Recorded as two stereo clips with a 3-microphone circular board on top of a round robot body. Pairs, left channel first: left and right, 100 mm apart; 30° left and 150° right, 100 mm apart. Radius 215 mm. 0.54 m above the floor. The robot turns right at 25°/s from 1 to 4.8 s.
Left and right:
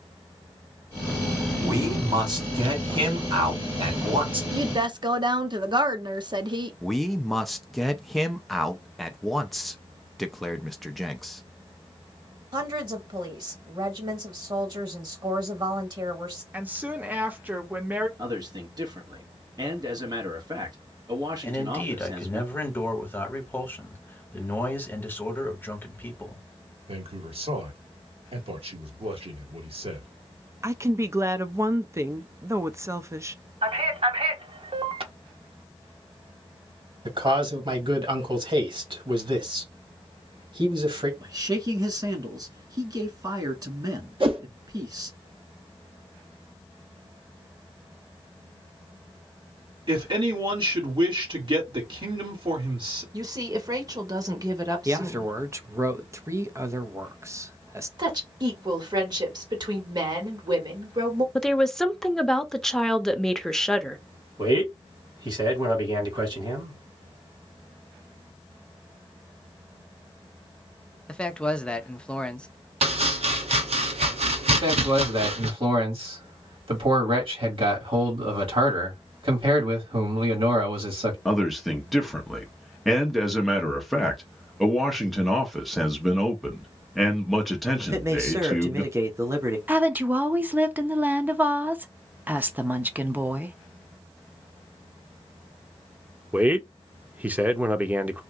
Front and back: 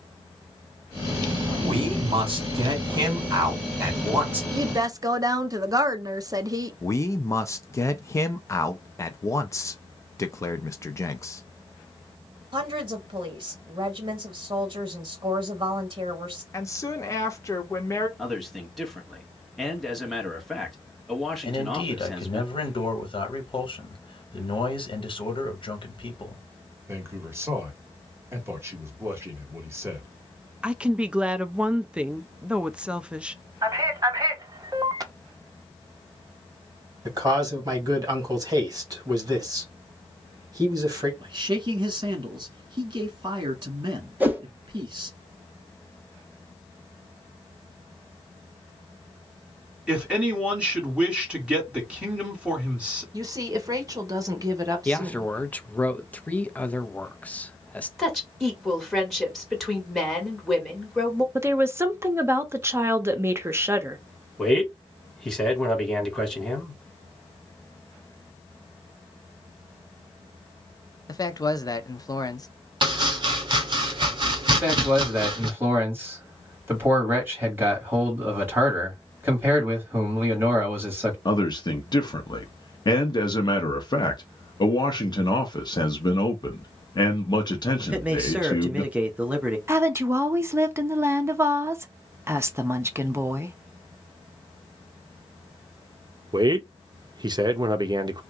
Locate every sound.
1.6 s a man speaking: 145° right, 2 m; by 4.4 s 75° right, 2 m
4.5 s a woman speaking: 115° right, 0.8 m; by 6.7 s 110° right, 0.8 m
6.8 s a man speaking: 5° left, 0.7 m
12.5 s a woman speaking: 120° right, 1.4 m
16.5 s a woman speaking: 20° right, 1.4 m
18.2 s a man speaking: 60° right, 1.6 m
21.4 s a man speaking: 25° left, 1.5 m
26.9 s a man speaking: 85° right, 1.7 m
30.6 s a woman speaking: 80° right, 0.7 m
33.6 s a man speaking: 100° right, 1.3 m
37.0 s a man speaking: 105° right, 2 m
41.2 s a man speaking: 125° right, 1.8 m
44.2 s a whoosh: 80° right, 1.2 m
49.9 s a man speaking: 70° right, 2 m
53.1 s a woman speaking: 115° right, 1.4 m
54.9 s a man speaking: 40° right, 0.9 m
58.0 s a woman speaking: 60° right, 2 m
61.4 s a woman speaking: 175° left, 0.9 m
64.4 s a man speaking: 55° right, 2 m
71.1 s a man speaking: 15° left, 0.9 m
72.8 s chopping: 105° right, 0.6 m
74.5 s a man speaking: 80° right, 2.0 m
81.2 s a man speaking: straight ahead, 1.0 m
87.8 s a man speaking: 90° right, 1.2 m
89.7 s a woman speaking: 135° right, 0.9 m
96.3 s a man speaking: 160° right, 0.8 m